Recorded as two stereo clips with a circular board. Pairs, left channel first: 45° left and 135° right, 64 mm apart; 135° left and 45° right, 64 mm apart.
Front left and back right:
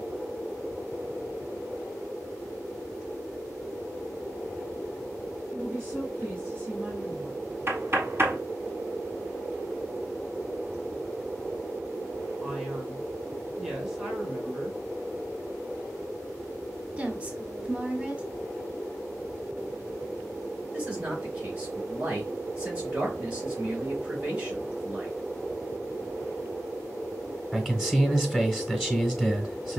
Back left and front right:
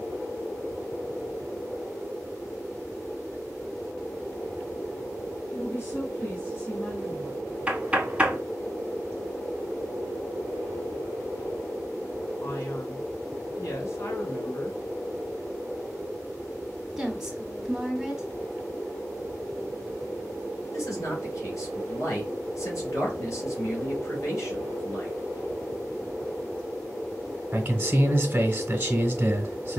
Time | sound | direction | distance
5.5 | a woman speaking | 160° left | 2 m
7.7 | knocking | 110° right | 1.0 m
12.4 | a man speaking | 145° left | 2 m
17.0 | a woman speaking | 110° right | 1.0 m
20.7 | a man speaking | 165° left | 3.5 m
27.5 | a man speaking | 40° right | 1.1 m